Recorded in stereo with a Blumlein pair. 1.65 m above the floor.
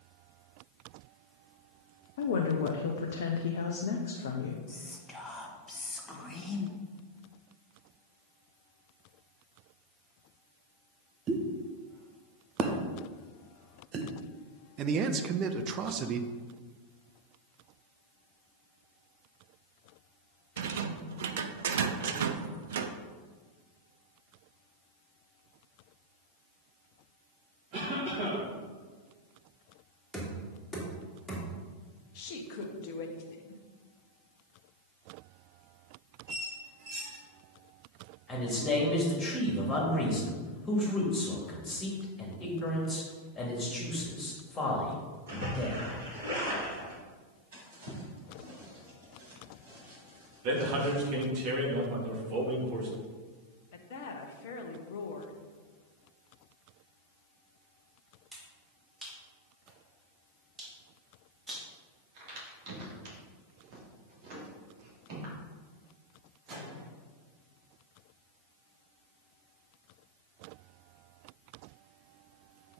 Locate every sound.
2.2 s a woman speaking: 60° left, 0.7 m
4.7 s whispering: 10° left, 1.5 m
11.3 s a pop: 30° right, 1.0 m
14.8 s a man speaking: 30° right, 0.6 m
20.6 s a rattle: 60° right, 0.5 m
27.7 s a cough: 40° right, 2 m
30.1 s knocking: 10° left, 2.5 m
32.1 s a woman speaking: 45° left, 1.3 m
36.3 s a squeak: 35° right, 3 m
38.3 s a man speaking: 20° left, 2.5 m
45.3 s a splash: 65° right, 2.5 m
47.5 s a drawer: 55° right, 3 m
50.4 s a man speaking: 45° right, 2 m
53.7 s a woman speaking: 55° left, 1.1 m
58.3 s a finger snap: 15° right, 2.5 m
62.2 s a crack: 50° right, 2.5 m
66.5 s a microwave: 30° right, 2.5 m